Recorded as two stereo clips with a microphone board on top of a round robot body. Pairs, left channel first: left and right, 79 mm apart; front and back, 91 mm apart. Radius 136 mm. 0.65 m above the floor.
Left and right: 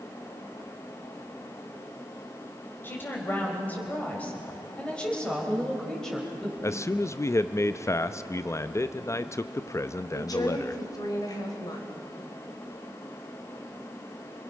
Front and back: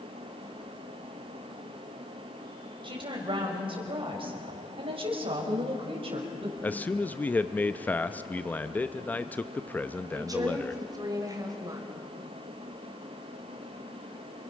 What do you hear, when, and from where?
2.8 s a woman speaking: 155° left, 5 m; by 6.5 s 175° left, 5 m
6.6 s a man speaking: 65° left, 0.8 m
10.1 s a woman speaking: 135° left, 3.5 m